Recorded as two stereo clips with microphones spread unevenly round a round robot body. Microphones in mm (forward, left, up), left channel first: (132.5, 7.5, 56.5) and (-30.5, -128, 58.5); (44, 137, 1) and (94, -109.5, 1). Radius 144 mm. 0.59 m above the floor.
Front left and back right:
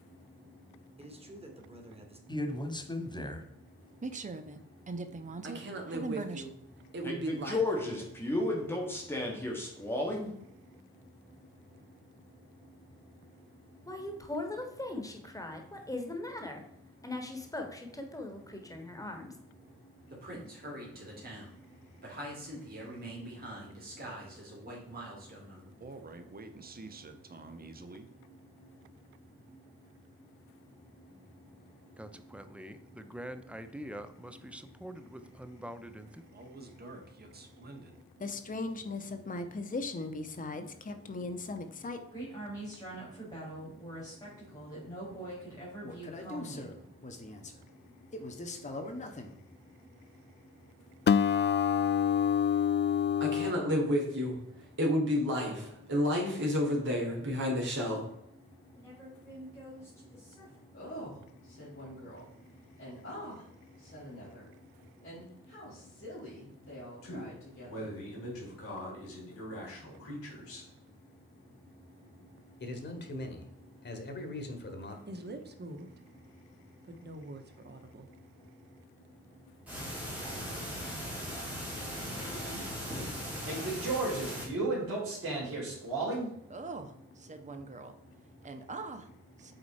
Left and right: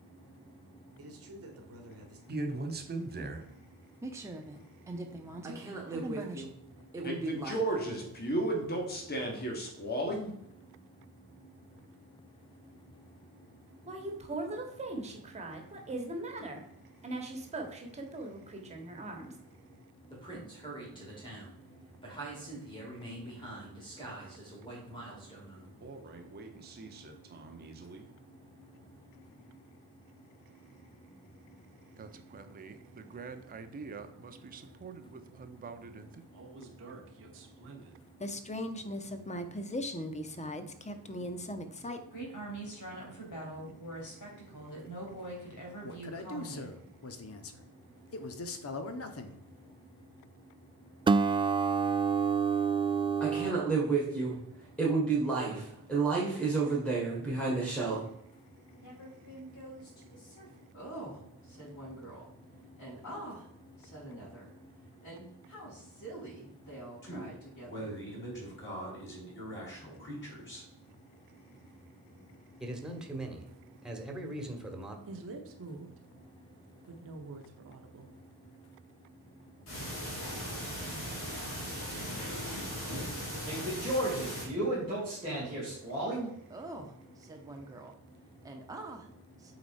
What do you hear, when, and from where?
1.0 s a man speaking: 85° right, 1.7 m
2.3 s a man speaking: 30° right, 1.3 m
4.0 s a woman speaking: 150° right, 0.7 m
5.4 s a man speaking: 155° right, 1.3 m
7.0 s a man speaking: 110° left, 1.4 m
13.9 s a woman speaking: 25° right, 1.5 m
20.1 s a man speaking: 175° left, 2.5 m
25.8 s a man speaking: 115° right, 0.8 m
32.0 s a man speaking: 60° right, 0.7 m
36.3 s a man speaking: 110° right, 1.4 m
38.2 s a woman speaking: 55° left, 0.8 m
42.1 s a woman speaking: 115° left, 3 m
45.8 s a man speaking: 90° left, 0.9 m
51.1 s a guitar: 5° right, 0.5 m
53.2 s a man speaking: 175° right, 2 m
58.8 s a woman speaking: 115° left, 2 m
60.7 s a woman speaking: 75° left, 4.5 m
67.0 s a man speaking: 55° left, 4 m
72.6 s a man speaking: 10° left, 1.5 m
75.1 s a woman speaking: 110° right, 1.0 m
79.7 s ticking: 135° left, 2.5 m
83.5 s a man speaking: 150° right, 3 m
86.5 s a woman speaking: 145° right, 0.8 m